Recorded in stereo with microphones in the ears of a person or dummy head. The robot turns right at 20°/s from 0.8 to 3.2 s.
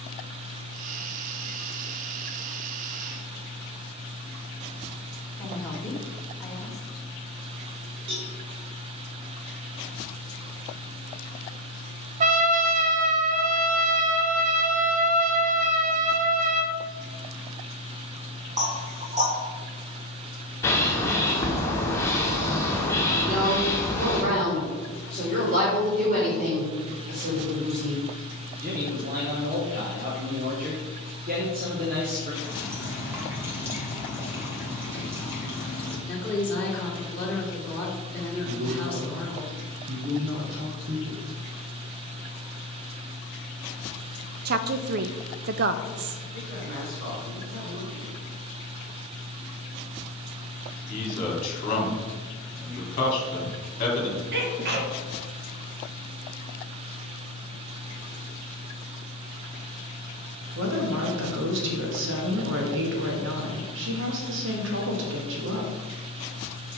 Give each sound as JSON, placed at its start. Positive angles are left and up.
{"t": 5.4, "sound": "a woman speaking", "side_deg": 0, "distance_m": 2.5}
{"t": 8.1, "sound": "a cowbell", "side_deg": -60, "distance_m": 2.0}
{"t": 12.2, "sound": "a trumpet", "side_deg": -45, "distance_m": 0.6}
{"t": 18.6, "sound": "knocking", "side_deg": -35, "distance_m": 1.3}
{"t": 20.6, "sound": "a bird", "side_deg": 20, "distance_m": 1.3}
{"t": 23.2, "sound": "a woman speaking", "side_deg": -50, "distance_m": 3.5}
{"t": 28.6, "sound": "a man speaking", "side_deg": -45, "distance_m": 1.1}
{"t": 32.4, "sound": "dripping", "side_deg": -10, "distance_m": 2.0}
{"t": 36.1, "sound": "a woman speaking", "side_deg": 10, "distance_m": 3.0}
{"t": 38.5, "sound": "a man speaking", "side_deg": -55, "distance_m": 1.3}
{"t": 44.5, "sound": "a woman speaking", "side_deg": -55, "distance_m": 0.5}
{"t": 46.3, "sound": "a man speaking", "side_deg": -45, "distance_m": 3.5}
{"t": 50.9, "sound": "a man speaking", "side_deg": 35, "distance_m": 2.5}
{"t": 54.3, "sound": "a sneeze", "side_deg": -60, "distance_m": 1.5}
{"t": 60.5, "sound": "a woman speaking", "side_deg": -70, "distance_m": 2.0}